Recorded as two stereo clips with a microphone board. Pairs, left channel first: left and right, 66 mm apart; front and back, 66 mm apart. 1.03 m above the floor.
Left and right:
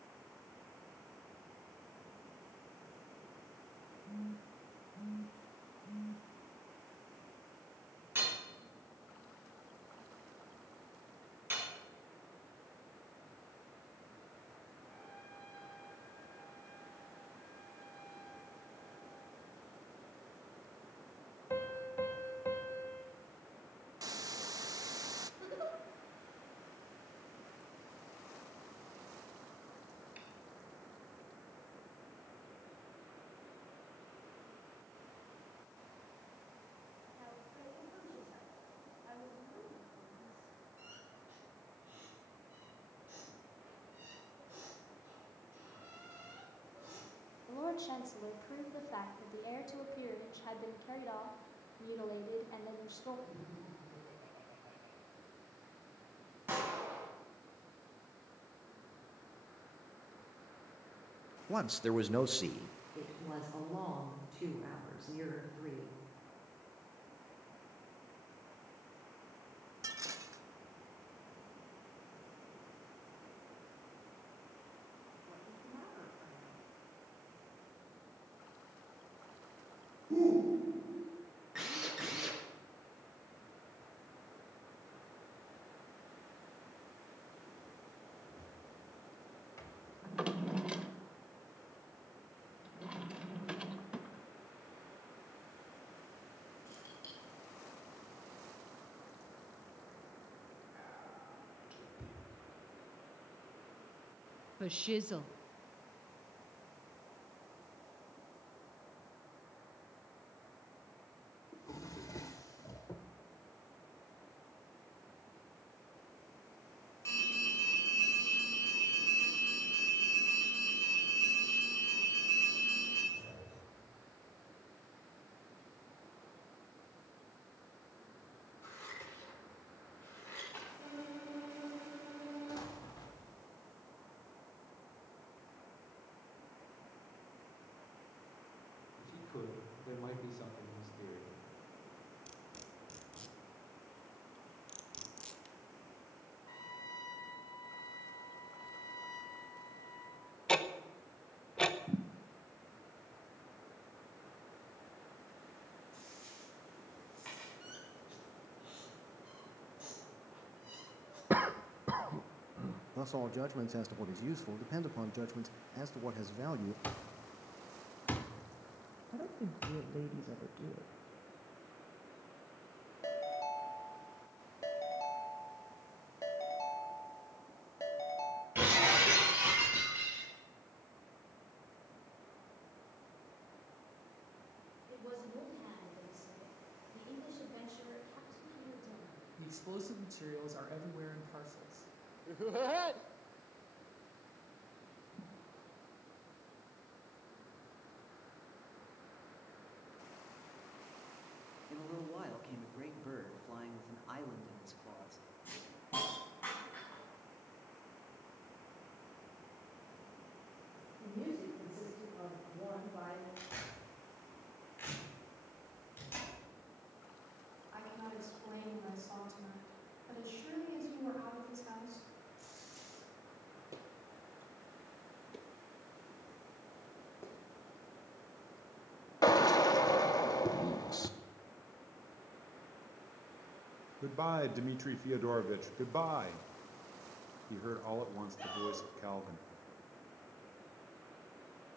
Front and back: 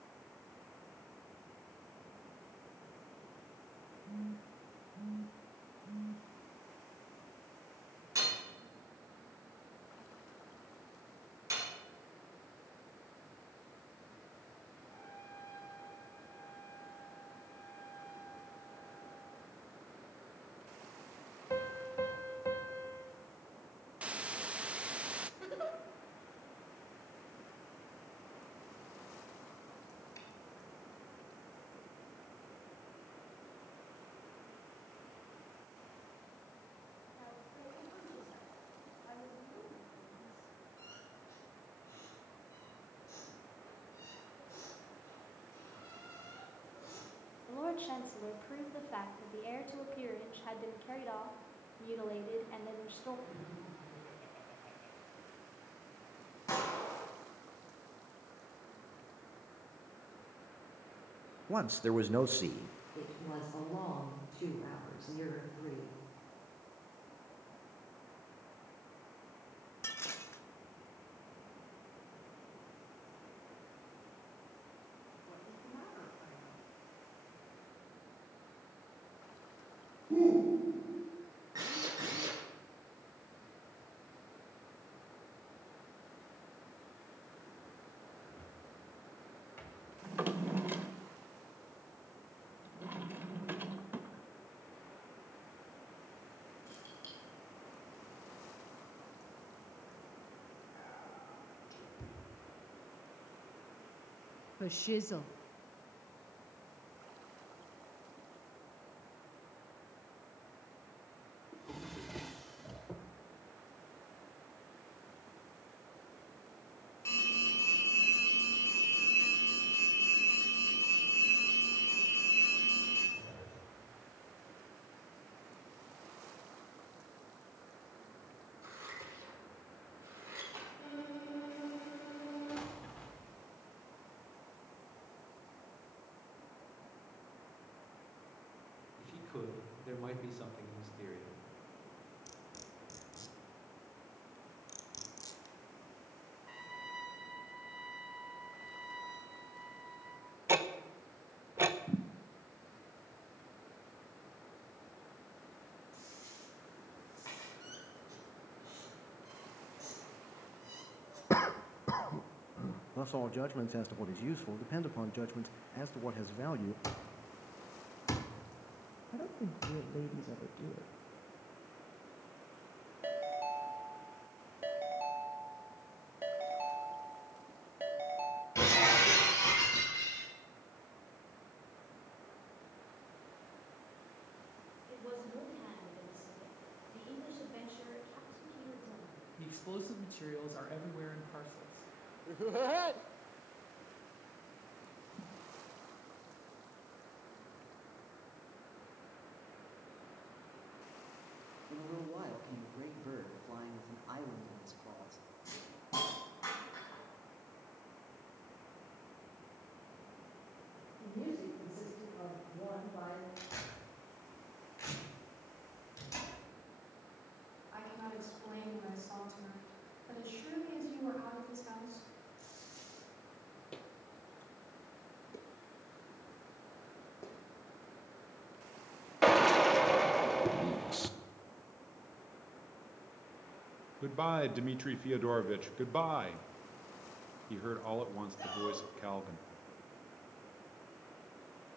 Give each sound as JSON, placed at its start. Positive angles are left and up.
{"t": 4.0, "sound": "a phone buzzing", "azimuth_deg": 145, "distance_m": 1.9}
{"t": 8.2, "sound": "hammering", "azimuth_deg": -150, "distance_m": 6.5}
{"t": 14.9, "sound": "a trumpet", "azimuth_deg": 15, "distance_m": 9.5}
{"t": 21.5, "sound": "a piano", "azimuth_deg": 40, "distance_m": 1.9}
{"t": 24.0, "sound": "a hiss", "azimuth_deg": -110, "distance_m": 0.5}
{"t": 25.4, "sound": "a giggle", "azimuth_deg": -95, "distance_m": 1.8}
{"t": 30.2, "sound": "a snare drum", "azimuth_deg": -25, "distance_m": 2.5}
{"t": 37.1, "sound": "a woman speaking", "azimuth_deg": -30, "distance_m": 8.5}
{"t": 40.8, "sound": "a squeak", "azimuth_deg": -30, "distance_m": 8.0}
{"t": 47.5, "sound": "a woman speaking", "azimuth_deg": 65, "distance_m": 2.0}
{"t": 53.3, "sound": "laughter", "azimuth_deg": -70, "distance_m": 5.0}
{"t": 56.5, "sound": "a gunshot", "azimuth_deg": -35, "distance_m": 8.0}
{"t": 61.5, "sound": "a man speaking", "azimuth_deg": -170, "distance_m": 0.6}
{"t": 63.0, "sound": "a woman speaking", "azimuth_deg": -10, "distance_m": 2.5}
{"t": 69.8, "sound": "dishes clattering", "azimuth_deg": -50, "distance_m": 0.7}
{"t": 75.3, "sound": "a woman speaking", "azimuth_deg": -45, "distance_m": 2.5}
{"t": 80.1, "sound": "a shout", "azimuth_deg": -120, "distance_m": 1.1}
{"t": 81.5, "sound": "a drill", "azimuth_deg": -170, "distance_m": 5.5}
{"t": 88.3, "sound": "a cupboard door", "azimuth_deg": 50, "distance_m": 2.0}
{"t": 90.0, "sound": "a drawer", "azimuth_deg": -155, "distance_m": 0.8}
{"t": 96.7, "sound": "keys jangling", "azimuth_deg": 45, "distance_m": 5.0}
{"t": 100.8, "sound": "whispering", "azimuth_deg": -20, "distance_m": 4.0}
{"t": 104.6, "sound": "a woman speaking", "azimuth_deg": -25, "distance_m": 0.6}
{"t": 111.5, "sound": "a drawer", "azimuth_deg": 90, "distance_m": 1.0}
{"t": 117.0, "sound": "an alarm", "azimuth_deg": 45, "distance_m": 6.0}
{"t": 123.1, "sound": "a clunk", "azimuth_deg": -20, "distance_m": 8.5}
{"t": 128.6, "sound": "scissors", "azimuth_deg": 145, "distance_m": 7.0}
{"t": 130.8, "sound": "a violin", "azimuth_deg": -40, "distance_m": 4.0}
{"t": 132.5, "sound": "an explosion", "azimuth_deg": 75, "distance_m": 2.0}
{"t": 139.0, "sound": "a man speaking", "azimuth_deg": 95, "distance_m": 2.5}
{"t": 142.3, "sound": "cutlery clinking", "azimuth_deg": 15, "distance_m": 0.9}
{"t": 146.5, "sound": "a trumpet", "azimuth_deg": 100, "distance_m": 1.8}
{"t": 150.5, "sound": "ticking", "azimuth_deg": 165, "distance_m": 0.9}
{"t": 151.9, "sound": "a thud", "azimuth_deg": -15, "distance_m": 1.0}
{"t": 155.9, "sound": "a dropped coin", "azimuth_deg": 10, "distance_m": 9.0}
{"t": 157.6, "sound": "a squeak", "azimuth_deg": -165, "distance_m": 7.0}
{"t": 161.3, "sound": "a cough", "azimuth_deg": -35, "distance_m": 0.5}
{"t": 162.9, "sound": "a man speaking", "azimuth_deg": -55, "distance_m": 0.7}
{"t": 166.8, "sound": "an alarm clock", "azimuth_deg": 25, "distance_m": 1.2}
{"t": 169.1, "sound": "a woman speaking", "azimuth_deg": -40, "distance_m": 0.9}
{"t": 173.0, "sound": "a ringtone", "azimuth_deg": 125, "distance_m": 1.0}
{"t": 178.6, "sound": "breaking glass", "azimuth_deg": -35, "distance_m": 9.5}
{"t": 184.9, "sound": "a woman speaking", "azimuth_deg": -120, "distance_m": 4.5}
{"t": 189.4, "sound": "a man speaking", "azimuth_deg": -60, "distance_m": 1.7}
{"t": 192.3, "sound": "laughter", "azimuth_deg": -140, "distance_m": 0.6}
{"t": 195.1, "sound": "a thud", "azimuth_deg": 70, "distance_m": 4.5}
{"t": 201.7, "sound": "a man speaking", "azimuth_deg": 180, "distance_m": 2.0}
{"t": 205.4, "sound": "a hiss", "azimuth_deg": 30, "distance_m": 9.0}
{"t": 211.0, "sound": "a woman speaking", "azimuth_deg": -20, "distance_m": 5.5}
{"t": 213.4, "sound": "tearing paper", "azimuth_deg": 30, "distance_m": 7.5}
{"t": 217.7, "sound": "a woman speaking", "azimuth_deg": -135, "distance_m": 5.5}
{"t": 222.4, "sound": "a dropped coin", "azimuth_deg": 0, "distance_m": 5.0}
{"t": 223.7, "sound": "footsteps", "azimuth_deg": -75, "distance_m": 1.7}
{"t": 229.2, "sound": "a drill", "azimuth_deg": 90, "distance_m": 0.8}
{"t": 234.0, "sound": "a man speaking", "azimuth_deg": -110, "distance_m": 0.9}
{"t": 238.4, "sound": "a shout", "azimuth_deg": 20, "distance_m": 8.5}